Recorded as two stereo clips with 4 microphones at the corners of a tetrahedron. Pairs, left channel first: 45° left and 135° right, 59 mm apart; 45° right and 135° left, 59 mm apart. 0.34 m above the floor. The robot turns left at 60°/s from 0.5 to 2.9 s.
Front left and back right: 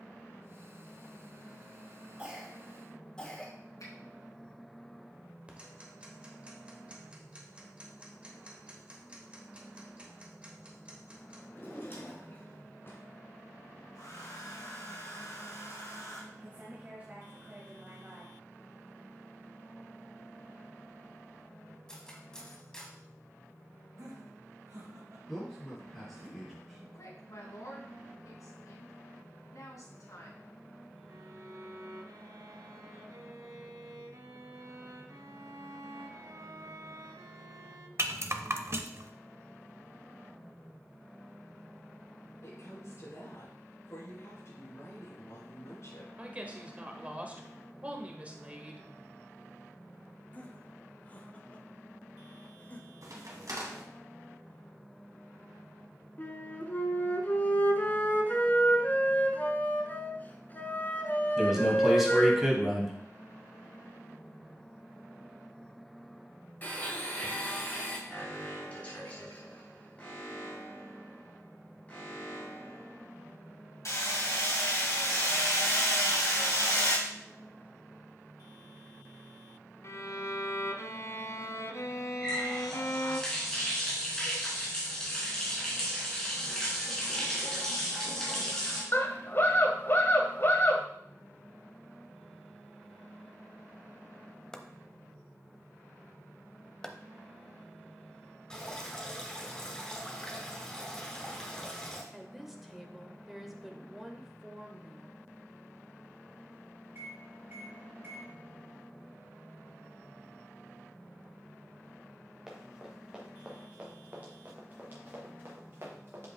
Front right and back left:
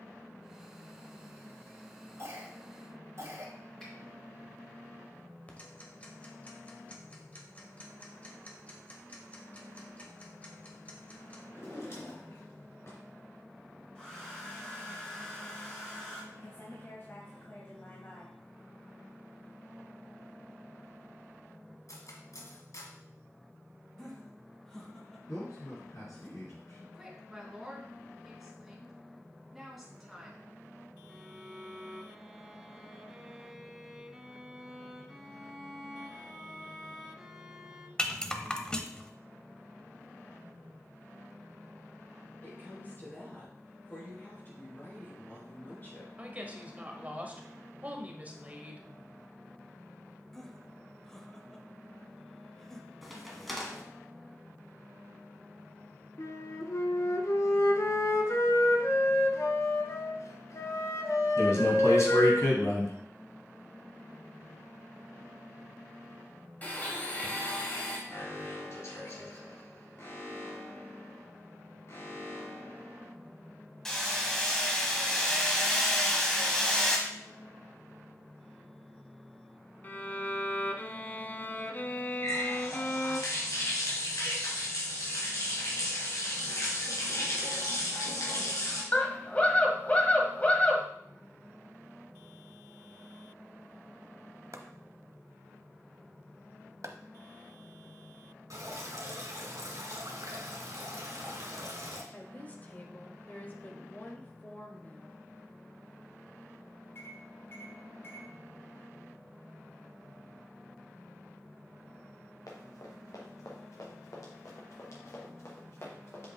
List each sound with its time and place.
2.2 s a cough: 160° left, 2 m; by 3.5 s 115° left, 2 m
3.8 s a finger snap: 35° left, 4 m
5.5 s ticking: 85° right, 1.4 m
11.5 s a drawer: 5° right, 3 m
13.9 s a hair dryer: 35° left, 3.5 m
16.3 s a woman speaking: 80° right, 2 m
21.9 s cutlery clinking: 35° right, 1.7 m
24.0 s laughter: 120° right, 2.5 m
25.3 s a man speaking: 45° right, 3 m
26.9 s a woman speaking: 45° left, 3.5 m
31.1 s a violin: 145° right, 0.9 m
38.0 s a rattle: 115° right, 0.7 m
42.4 s a woman speaking: 5° left, 4 m
46.2 s a woman speaking: 175° left, 1.4 m
50.3 s laughter: 30° left, 0.9 m
53.0 s a crack: 135° right, 2 m
56.2 s a flute: 15° right, 1.0 m
61.4 s a man speaking: 50° right, 2.5 m
66.6 s a blender: 5° left, 2 m
68.1 s an alarm: 20° right, 4 m
73.8 s hammering: 35° left, 1.9 m
79.8 s a violin: 10° left, 0.7 m
82.2 s a running tap: 35° right, 3 m
88.9 s a scream: 10° left, 1.6 m
94.5 s chopping: 125° left, 0.8 m
98.5 s dripping: 125° left, 2.5 m
102.1 s a woman speaking: 55° right, 1.3 m
107.0 s a microwave: 90° right, 5 m
112.5 s running footsteps: 55° right, 3 m; by 116.3 s 90° right, 3.5 m